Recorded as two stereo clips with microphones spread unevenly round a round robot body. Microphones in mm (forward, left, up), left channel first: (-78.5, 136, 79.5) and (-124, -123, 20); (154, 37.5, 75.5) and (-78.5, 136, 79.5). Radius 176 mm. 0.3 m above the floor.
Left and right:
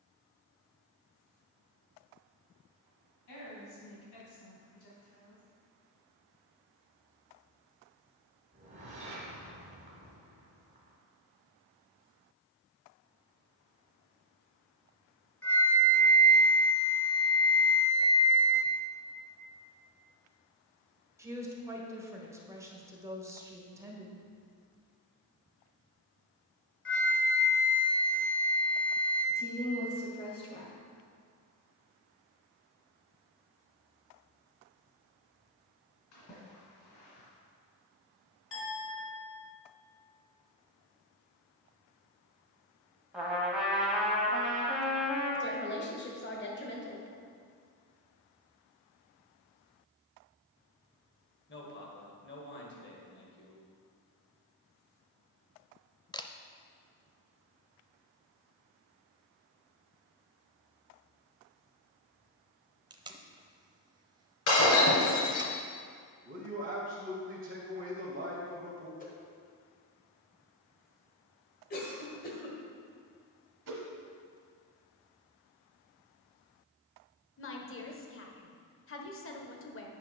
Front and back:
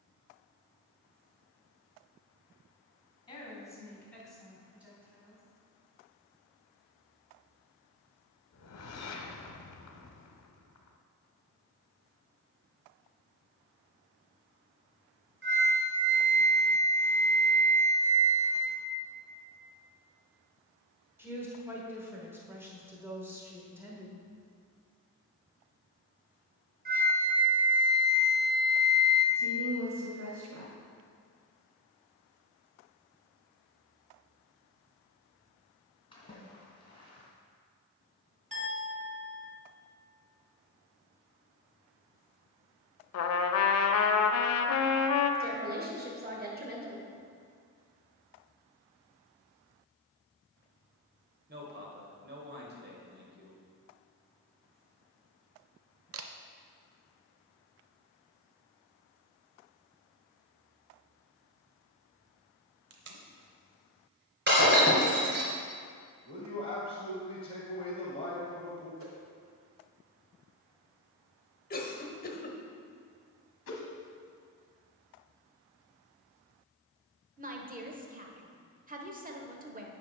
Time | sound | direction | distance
3.3 | a woman speaking | 50° left | 3 m
8.5 | a whoosh | 40° right | 0.9 m
15.4 | a flute | 175° left | 1.3 m
21.2 | a woman speaking | 130° right | 1.2 m
26.9 | a flute | straight behind | 1.4 m
29.4 | a woman speaking | 150° left | 1.7 m
36.1 | a splash | 50° left | 3 m
38.5 | a clink | 95° left | 3 m
43.1 | a trumpet | 20° right | 0.6 m
45.4 | a woman speaking | 125° left | 1.9 m
51.5 | a man speaking | 125° left | 2.0 m
56.1 | a camera shutter | 160° left | 0.6 m
62.9 | tape being pulled | 165° right | 0.8 m
64.5 | breaking glass | 105° left | 3 m
66.2 | a man speaking | 85° right | 2.0 m
69.0 | a whoosh | 145° left | 1.6 m
71.7 | a cough | 20° left | 1.5 m
73.7 | a whoosh | 60° right | 1.3 m
77.4 | a woman speaking | 115° left | 1.2 m